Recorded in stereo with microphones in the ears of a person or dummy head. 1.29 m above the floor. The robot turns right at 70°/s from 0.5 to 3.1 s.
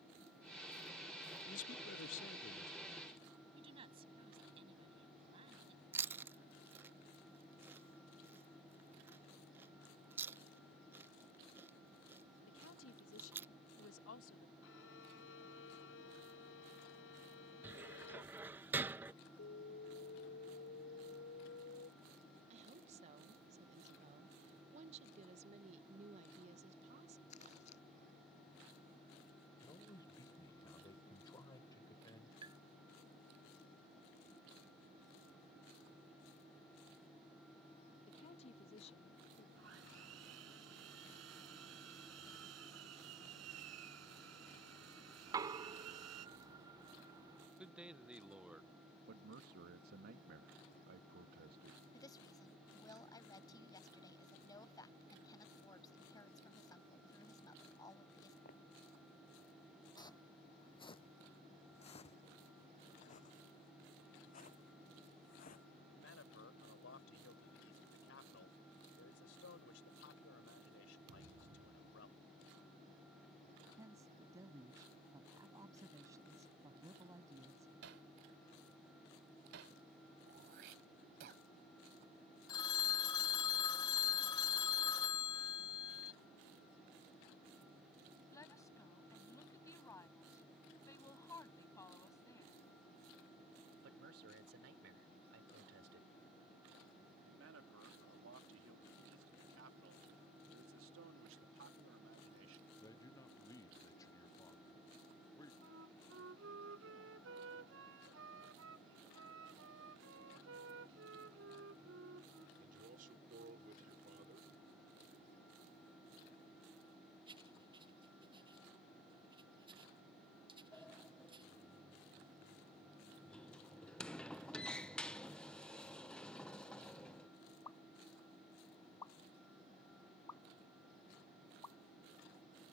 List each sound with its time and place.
1.5 s a man speaking: 40° left; by 3.3 s 155° left
3.5 s a woman speaking: 30° right (ahead or behind)
5.9 s chewing: 10° right (ahead or behind)
12.5 s a woman speaking: 80° left
14.6 s a violin: 80° left
17.6 s a cupboard door: 10° right (ahead or behind)
19.4 s an alarm: 75° left (ahead or behind)
22.5 s a woman speaking: 40° right (ahead or behind)
27.3 s crumpling: 45° left (ahead or behind)
29.6 s a man speaking: 20° left (ahead or behind)
32.4 s tapping: 30° right (ahead or behind)
38.1 s a woman speaking: 35° left (ahead or behind)
39.5 s sawing: 75° right (ahead or behind)
45.3 s knocking: 20° right (ahead or behind)
47.6 s a man speaking: 10° right (ahead or behind)
49.1 s a man speaking: 60° right (ahead or behind)
51.9 s a woman speaking: 25° left (ahead or behind)
58.5 s footsteps: 50° left (ahead or behind)
60.0 s footsteps: 20° left (ahead or behind); by 65.7 s 50° left (ahead or behind)
65.9 s a man speaking: 80° left
71.1 s a thud: 65° right (ahead or behind)
73.8 s a man speaking: 15° right (ahead or behind)
77.8 s hammering: 70° right (ahead or behind)
80.3 s throat clearing: 50° right (ahead or behind)
82.5 s a phone ringing: 25° left (ahead or behind)
88.3 s a woman speaking: 15° left (ahead or behind)
93.8 s a man speaking: 65° right (ahead or behind)
97.2 s a man speaking: 80° right
102.8 s a man speaking: 15° left (ahead or behind)
105.6 s a flute: 75° right (ahead or behind)
112.6 s a man speaking: 50° right (ahead or behind)
117.3 s writing: 25° right (ahead or behind)
120.7 s a sliding door: centre (ahead or behind)
127.7 s a pop: 15° left (ahead or behind)